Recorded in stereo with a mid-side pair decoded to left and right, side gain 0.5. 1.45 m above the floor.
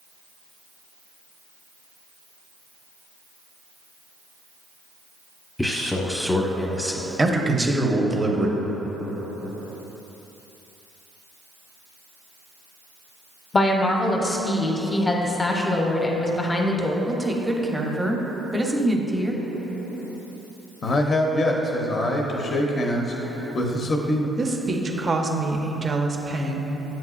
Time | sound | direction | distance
5.6 | a man speaking | 10° left | 0.9 m
7.2 | a man speaking | 20° right | 0.6 m
13.5 | a woman speaking | 25° left | 0.7 m
17.1 | a woman speaking | 15° right | 0.7 m
20.8 | a man speaking | 40° left | 0.6 m
24.4 | a woman speaking | 35° right | 0.5 m